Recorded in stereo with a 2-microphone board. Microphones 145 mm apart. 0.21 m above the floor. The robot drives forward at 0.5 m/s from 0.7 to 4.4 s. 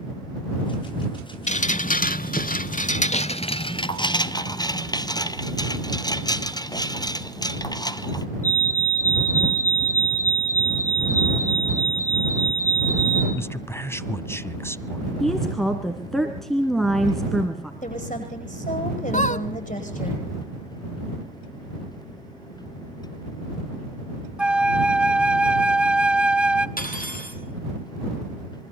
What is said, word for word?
Mister Bashwood chicks. He is called the thirteen-line spermophile. There was something so pitiful in the gesture.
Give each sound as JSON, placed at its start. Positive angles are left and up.
{"t": 1.5, "sound": "dripping", "side_deg": 55, "distance_m": 0.7}
{"t": 8.4, "sound": "a fire alarm", "side_deg": 60, "distance_m": 6.0}
{"t": 13.3, "sound": "a man speaking", "side_deg": 15, "distance_m": 1.2}
{"t": 15.2, "sound": "a woman speaking", "side_deg": 0, "distance_m": 2.5}
{"t": 17.8, "sound": "a woman speaking", "side_deg": 65, "distance_m": 10.0}
{"t": 19.1, "sound": "a squeak", "side_deg": 60, "distance_m": 1.2}
{"t": 24.4, "sound": "a flute", "side_deg": -5, "distance_m": 0.6}
{"t": 26.8, "sound": "cutlery clinking", "side_deg": 80, "distance_m": 4.5}